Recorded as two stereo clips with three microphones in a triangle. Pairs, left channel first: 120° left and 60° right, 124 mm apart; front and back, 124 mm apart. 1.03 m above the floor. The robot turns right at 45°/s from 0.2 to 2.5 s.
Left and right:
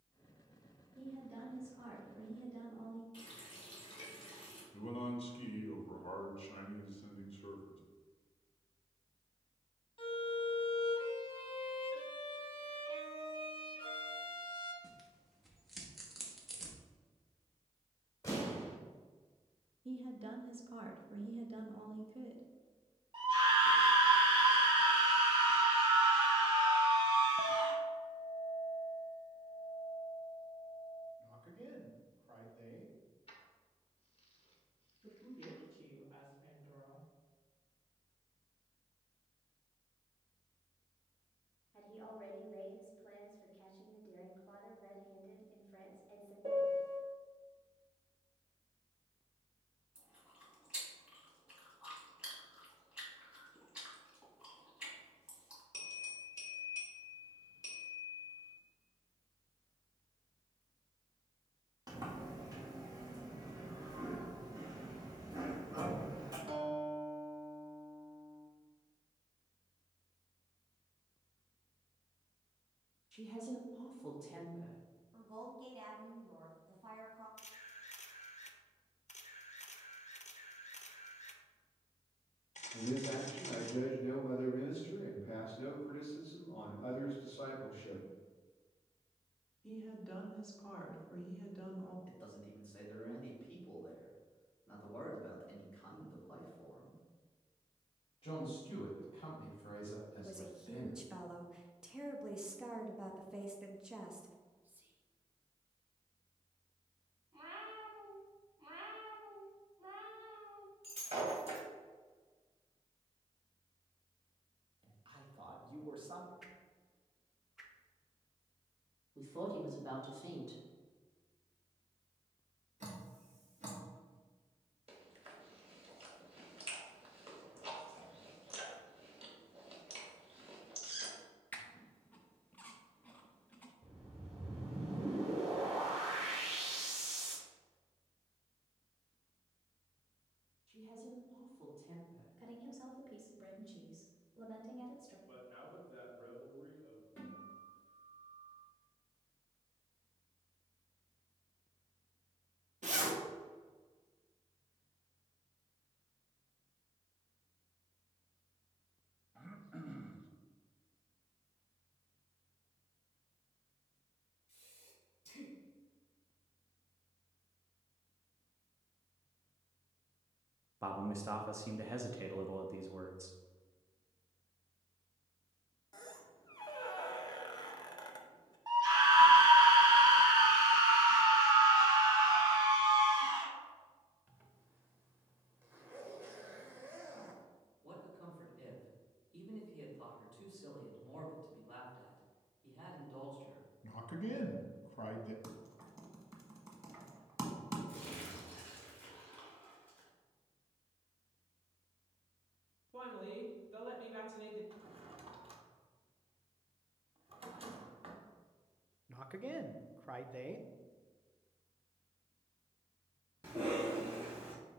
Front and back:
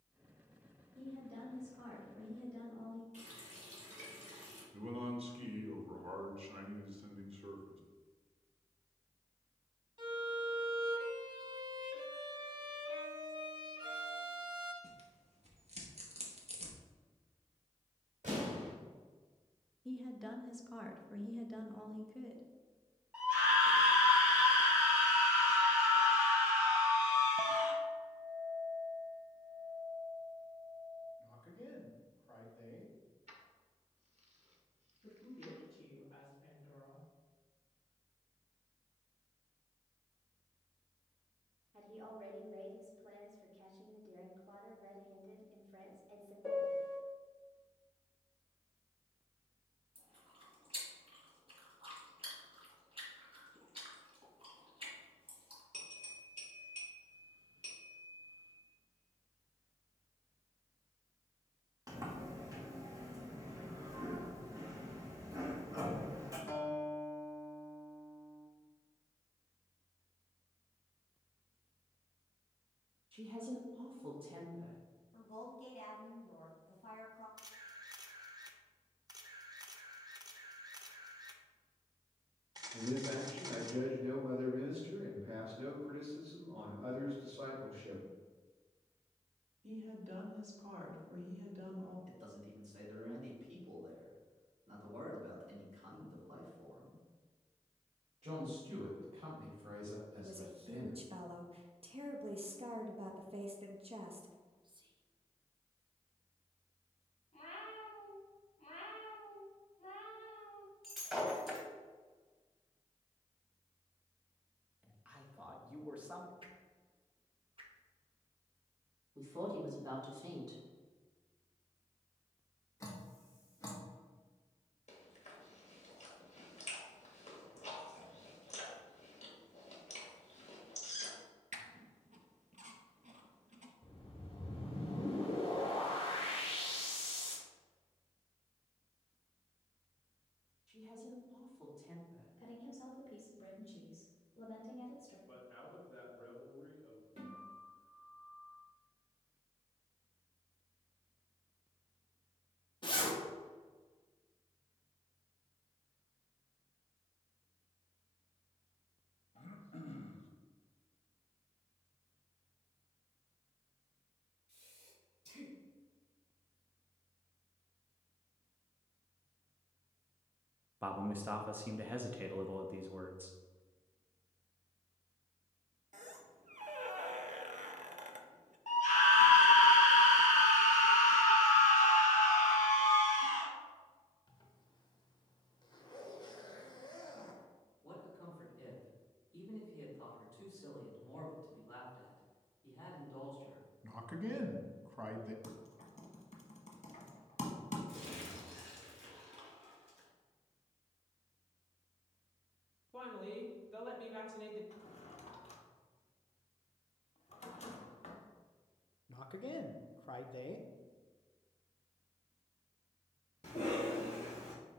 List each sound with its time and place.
0.9 s a woman speaking: 145° right, 3 m; by 3.0 s 80° right, 3 m
3.1 s a running tap: 165° left, 2 m
4.7 s a man speaking: 155° left, 1.1 m
10.0 s a violin: 145° left, 0.7 m
14.8 s tearing paper: 150° right, 1.0 m
18.2 s an explosion: straight behind, 2.0 m
19.9 s a woman speaking: 90° right, 0.9 m
23.1 s a scream: 100° right, 1.0 m
27.4 s a clink: 70° right, 0.5 m
31.2 s a man speaking: 70° right, 2.5 m
33.3 s keys jangling: 155° left, 1.1 m
35.0 s a woman speaking: 25° right, 2.5 m
41.7 s a woman speaking: 165° right, 2 m
46.4 s a piano: 85° right, 1.3 m
50.0 s chewing: 145° right, 2.5 m
55.7 s a bell: straight behind, 2.5 m
61.9 s a sliding door: 120° right, 1.4 m
66.5 s a guitar: 65° right, 0.8 m
73.1 s a woman speaking: 145° right, 1.2 m
75.1 s a woman speaking: 10° right, 1.4 m
77.4 s a camera shutter: 125° left, 0.6 m
82.7 s a man speaking: 150° left, 1.3 m
89.6 s a woman speaking: 155° right, 1.9 m
92.1 s a man speaking: 160° right, 2.5 m
98.2 s a man speaking: 160° left, 2 m
100.2 s a woman speaking: 145° right, 1.0 m
104.6 s whispering: 135° right, 0.8 m
107.3 s a cat meowing: 20° right, 2 m
110.8 s breaking glass: 90° right, 2.5 m
114.8 s a man speaking: 100° right, 1.2 m
116.4 s a whoosh: 145° right, 0.8 m
119.2 s a woman speaking: 120° right, 1.9 m
122.8 s dripping: 65° right, 1.5 m
124.9 s chewing: 25° right, 1.5 m
131.5 s a squeak: 165° right, 0.8 m
133.8 s a whoosh: 40° right, 1.5 m
140.7 s a woman speaking: 95° right, 2.5 m
142.4 s a woman speaking: 25° right, 1.1 m
145.3 s a man speaking: 65° right, 2 m
147.2 s a guitar: 170° right, 3 m
152.8 s a zipper: 50° right, 1.1 m
159.3 s throat clearing: 20° left, 0.7 m
164.5 s breathing: 150° left, 2.5 m
170.8 s a man speaking: 110° right, 0.5 m
175.9 s a squeak: 175° left, 0.6 m
178.7 s a scream: straight ahead, 1.1 m
184.3 s a zipper: straight ahead, 0.9 m
187.8 s a man speaking: 65° right, 2.5 m
193.8 s a man speaking: 110° left, 0.7 m
195.4 s typing on a keyboard: 5° left, 1.1 m
197.9 s crumpling: 165° right, 1.9 m
202.9 s a woman speaking: 90° right, 2 m
204.7 s a drawer: 25° right, 0.7 m
209.1 s a man speaking: 15° left, 0.5 m
213.4 s a cough: 25° right, 1.9 m